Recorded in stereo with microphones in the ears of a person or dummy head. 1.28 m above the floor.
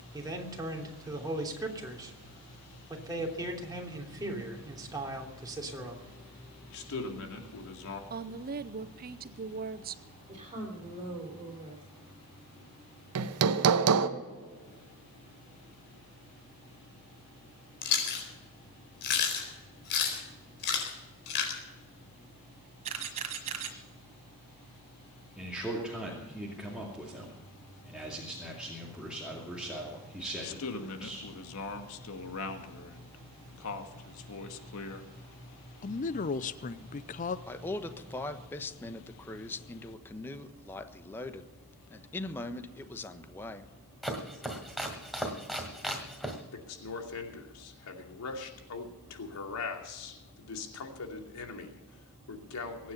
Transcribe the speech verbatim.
He then turned to the Holy Scriptures, but they appeared to him inferior in style to Cicero. He stood a minute with his arm. On the lid were painted the words, "It hung low over." In a short time, he had come up with them. As he snatched the empress out of her saddle, he said, he stood a minute with his arm still around her and coughed, his voice clear. A mineral spring, because I ordered the five best men of the cruise into a canoe lightly loaded, and in a moment it was underway. Six North Enders, having rushed out to harass the discomfited enemy, were gallantly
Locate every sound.
0.1 s a man speaking: 15° right (ahead or behind), 3 m
6.7 s a man speaking: 70° left (ahead or behind), 3 m
8.1 s a woman speaking: 45° right (ahead or behind), 0.7 m
10.3 s a woman speaking: 20° right (ahead or behind), 3.5 m
13.2 s hammering: 75° right (ahead or behind), 1.0 m
17.8 s chewing: 60° left (ahead or behind), 4 m
22.9 s a camera shutter: 35° right (ahead or behind), 1.6 m
25.4 s a man speaking: centre (ahead or behind), 2.5 m
30.4 s a man speaking: 80° left, 2 m
35.8 s a man speaking: 40° left (ahead or behind), 0.7 m
37.5 s a man speaking: 15° left (ahead or behind), 1.2 m
44.0 s chopping: centre (ahead or behind), 1.9 m
46.5 s a man speaking: 80° left, 2.5 m